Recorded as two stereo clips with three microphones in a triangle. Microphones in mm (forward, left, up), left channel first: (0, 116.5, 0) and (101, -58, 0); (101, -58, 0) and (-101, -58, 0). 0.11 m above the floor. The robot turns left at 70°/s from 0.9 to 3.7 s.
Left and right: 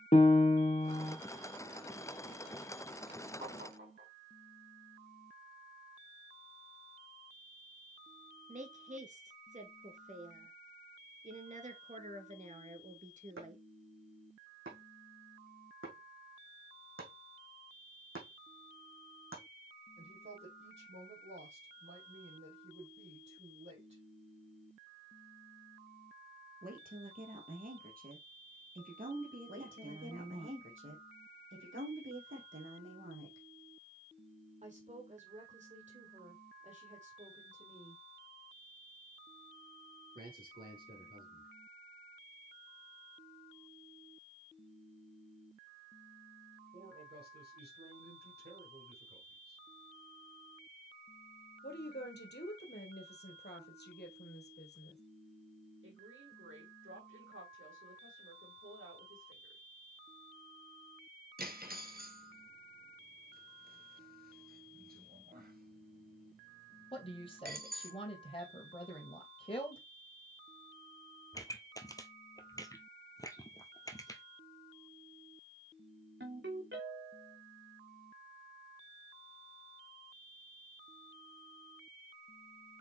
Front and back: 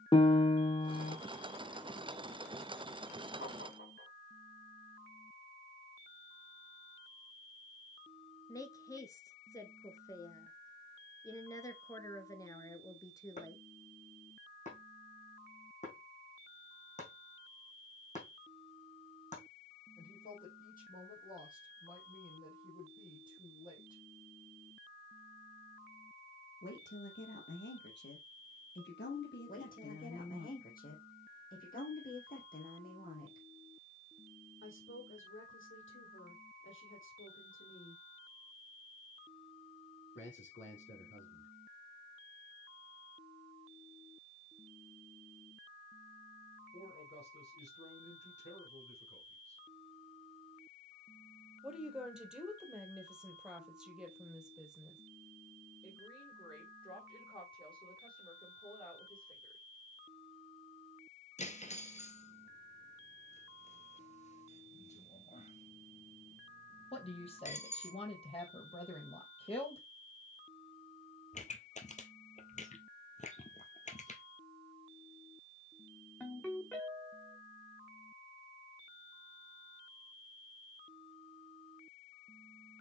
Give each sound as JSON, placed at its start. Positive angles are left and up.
{"t": 0.1, "sound": "a piano", "azimuth_deg": 65, "distance_m": 1.0}
{"t": 3.4, "sound": "tapping", "azimuth_deg": -10, "distance_m": 2.5}
{"t": 8.5, "sound": "a woman speaking", "azimuth_deg": -65, "distance_m": 1.4}
{"t": 13.4, "sound": "chopping", "azimuth_deg": -55, "distance_m": 3.5}
{"t": 20.0, "sound": "a woman speaking", "azimuth_deg": -45, "distance_m": 4.5}
{"t": 26.6, "sound": "a woman speaking", "azimuth_deg": -20, "distance_m": 3.0}
{"t": 29.5, "sound": "a woman speaking", "azimuth_deg": -45, "distance_m": 4.5}
{"t": 34.6, "sound": "a woman speaking", "azimuth_deg": -5, "distance_m": 3.0}
{"t": 40.1, "sound": "a man speaking", "azimuth_deg": -20, "distance_m": 5.0}
{"t": 46.7, "sound": "a man speaking", "azimuth_deg": -25, "distance_m": 5.0}
{"t": 51.6, "sound": "a woman speaking", "azimuth_deg": 95, "distance_m": 2.5}
{"t": 55.8, "sound": "a woman speaking", "azimuth_deg": -65, "distance_m": 4.5}
{"t": 61.4, "sound": "cutlery clinking", "azimuth_deg": -45, "distance_m": 1.1}
{"t": 66.9, "sound": "a woman speaking", "azimuth_deg": 60, "distance_m": 2.5}
{"t": 71.3, "sound": "a pop", "azimuth_deg": 50, "distance_m": 1.0}
{"t": 76.2, "sound": "a ringtone", "azimuth_deg": -85, "distance_m": 3.0}